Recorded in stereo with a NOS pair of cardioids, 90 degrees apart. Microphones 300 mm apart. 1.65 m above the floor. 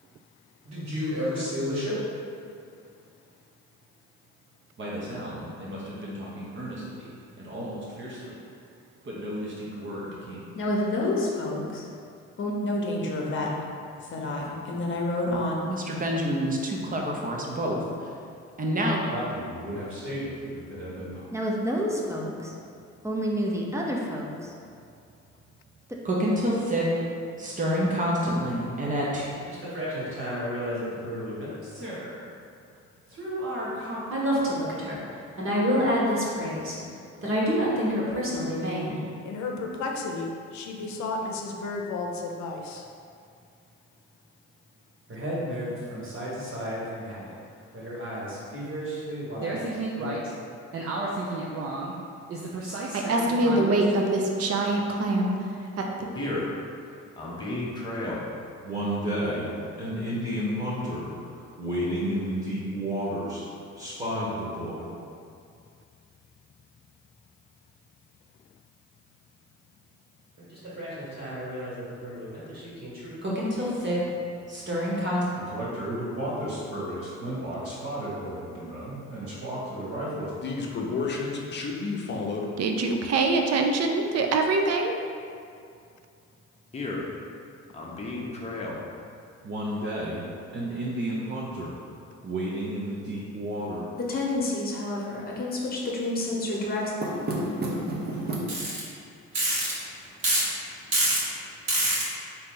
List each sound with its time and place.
0.7 s a man speaking: 60° right, 1.7 m
4.8 s a man speaking: 40° right, 0.8 m
10.6 s a woman speaking: 45° left, 0.8 m
12.6 s a woman speaking: 40° left, 0.9 m
15.7 s a woman speaking: 30° right, 0.7 m
19.1 s a man speaking: 45° right, 1.9 m
21.3 s a woman speaking: 10° right, 0.6 m
26.1 s a woman speaking: 25° right, 0.7 m
29.3 s a man speaking: 50° right, 2.0 m
31.6 s a woman speaking: 45° right, 1.9 m
34.1 s a woman speaking: 45° right, 1.4 m
39.2 s a woman speaking: 70° left, 0.6 m
45.1 s a man speaking: 45° right, 1.5 m
49.4 s a man speaking: 50° right, 0.5 m
52.9 s a woman speaking: 55° right, 0.6 m
56.1 s a man speaking: 15° left, 1.2 m
58.6 s a man speaking: 25° right, 1.2 m
70.4 s a man speaking: 55° right, 1.7 m
73.2 s a woman speaking: 40° right, 1.3 m
75.4 s a man speaking: 50° right, 1.9 m
80.4 s a man speaking: 35° left, 0.7 m
82.6 s a woman speaking: 55° right, 0.5 m
86.7 s a man speaking: 20° left, 0.7 m
89.4 s a man speaking: 35° right, 0.6 m
94.0 s a woman speaking: 30° left, 1.0 m
97.0 s knocking: 35° right, 0.7 m
98.5 s a rattle: 55° right, 1.4 m